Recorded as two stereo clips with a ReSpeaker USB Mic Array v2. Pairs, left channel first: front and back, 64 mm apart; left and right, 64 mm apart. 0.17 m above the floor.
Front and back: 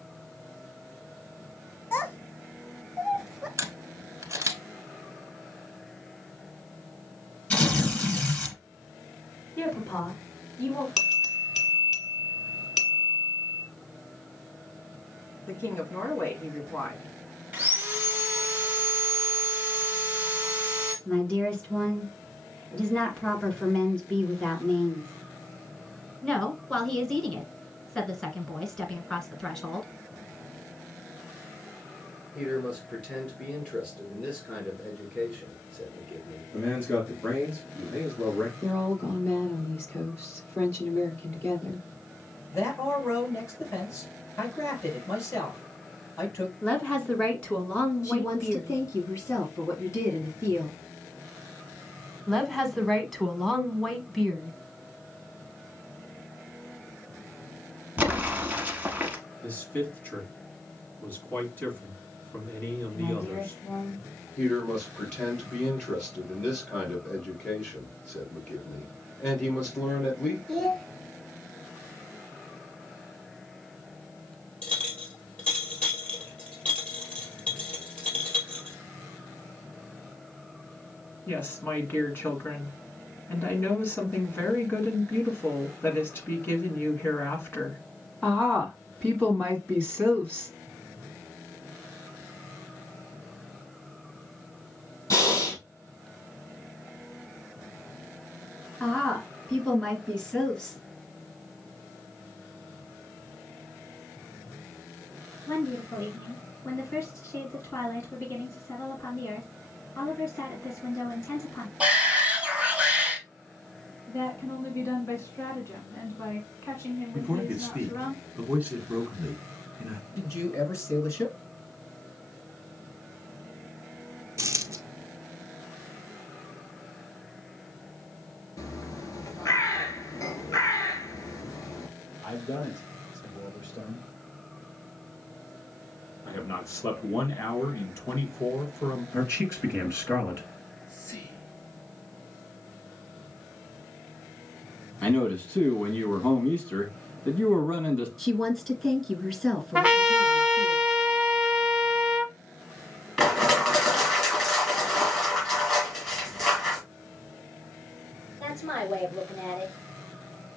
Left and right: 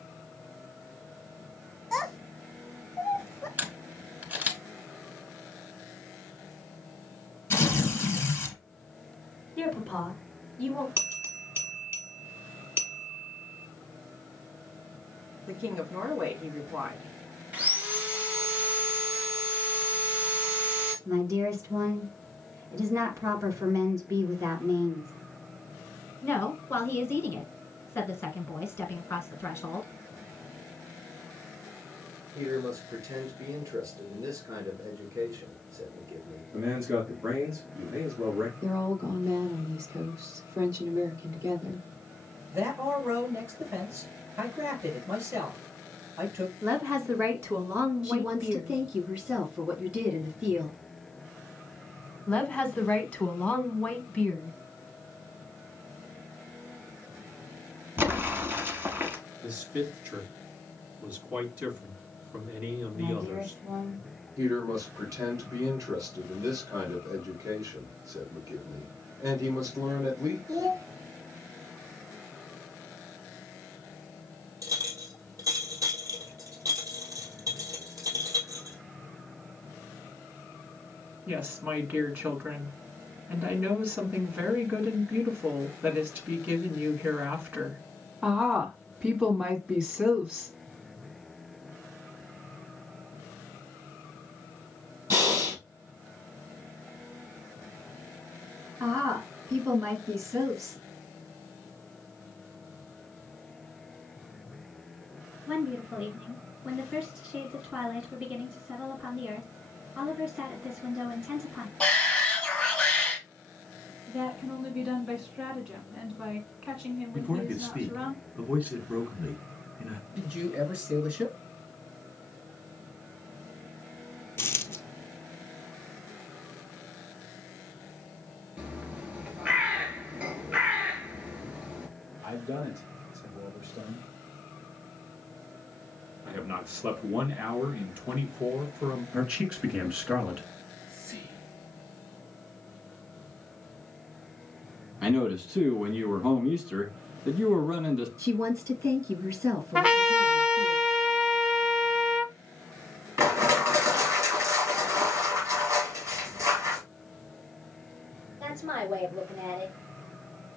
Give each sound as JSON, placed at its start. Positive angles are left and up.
{"t": 1.9, "sound": "a child speaking", "azimuth_deg": 10, "distance_m": 0.9}
{"t": 3.6, "sound": "a camera shutter", "azimuth_deg": -150, "distance_m": 1.0}
{"t": 7.5, "sound": "tearing paper", "azimuth_deg": 60, "distance_m": 1.6}
{"t": 9.6, "sound": "a woman speaking", "azimuth_deg": 20, "distance_m": 1.4}
{"t": 11.0, "sound": "a bell", "azimuth_deg": -85, "distance_m": 1.8}
{"t": 15.5, "sound": "a woman speaking", "azimuth_deg": -40, "distance_m": 2.0}
{"t": 17.5, "sound": "sawing", "azimuth_deg": -135, "distance_m": 1.5}
{"t": 21.1, "sound": "a woman speaking", "azimuth_deg": -70, "distance_m": 2.0}
{"t": 26.2, "sound": "a woman speaking", "azimuth_deg": 75, "distance_m": 1.6}
{"t": 32.4, "sound": "a man speaking", "azimuth_deg": -70, "distance_m": 1.9}
{"t": 36.5, "sound": "a man speaking", "azimuth_deg": -55, "distance_m": 1.9}
{"t": 38.6, "sound": "a woman speaking", "azimuth_deg": -50, "distance_m": 3.0}
{"t": 42.5, "sound": "a man speaking", "azimuth_deg": -45, "distance_m": 3.0}
{"t": 46.6, "sound": "a woman speaking", "azimuth_deg": -65, "distance_m": 2.0}
{"t": 48.0, "sound": "a woman speaking", "azimuth_deg": -35, "distance_m": 2.5}
{"t": 52.3, "sound": "a woman speaking", "azimuth_deg": 85, "distance_m": 1.0}
{"t": 58.0, "sound": "an explosion", "azimuth_deg": -125, "distance_m": 0.8}
{"t": 59.4, "sound": "a man speaking", "azimuth_deg": -40, "distance_m": 1.9}
{"t": 62.9, "sound": "a woman speaking", "azimuth_deg": -40, "distance_m": 2.5}
{"t": 64.4, "sound": "a man speaking", "azimuth_deg": -60, "distance_m": 3.0}
{"t": 70.5, "sound": "a child speaking", "azimuth_deg": -80, "distance_m": 1.6}
{"t": 74.6, "sound": "a clink", "azimuth_deg": -70, "distance_m": 2.5}
{"t": 81.3, "sound": "a woman speaking", "azimuth_deg": -40, "distance_m": 1.9}
{"t": 88.2, "sound": "a woman speaking", "azimuth_deg": -50, "distance_m": 1.6}
{"t": 95.1, "sound": "breathing", "azimuth_deg": -35, "distance_m": 2.5}
{"t": 98.8, "sound": "a woman speaking", "azimuth_deg": -75, "distance_m": 3.0}
{"t": 105.5, "sound": "a woman speaking", "azimuth_deg": -35, "distance_m": 2.5}
{"t": 111.8, "sound": "a shout", "azimuth_deg": 140, "distance_m": 1.3}
{"t": 114.1, "sound": "a woman speaking", "azimuth_deg": -15, "distance_m": 1.7}
{"t": 117.1, "sound": "a man speaking", "azimuth_deg": -135, "distance_m": 1.8}
{"t": 120.1, "sound": "a man speaking", "azimuth_deg": -25, "distance_m": 2.0}
{"t": 124.4, "sound": "a dropped coin", "azimuth_deg": 140, "distance_m": 0.5}
{"t": 128.6, "sound": "a bird", "azimuth_deg": -25, "distance_m": 1.0}
{"t": 132.2, "sound": "a man speaking", "azimuth_deg": -50, "distance_m": 4.0}
{"t": 136.2, "sound": "a man speaking", "azimuth_deg": -30, "distance_m": 2.0}
{"t": 139.1, "sound": "a man speaking", "azimuth_deg": -25, "distance_m": 2.5}
{"t": 140.5, "sound": "whispering", "azimuth_deg": -35, "distance_m": 2.0}
{"t": 145.0, "sound": "a man speaking", "azimuth_deg": -25, "distance_m": 1.0}
{"t": 148.2, "sound": "a woman speaking", "azimuth_deg": -85, "distance_m": 2.5}
{"t": 149.8, "sound": "a trumpet", "azimuth_deg": -140, "distance_m": 0.7}
{"t": 153.2, "sound": "crushing", "azimuth_deg": -85, "distance_m": 2.5}
{"t": 158.4, "sound": "a woman speaking", "azimuth_deg": -50, "distance_m": 4.0}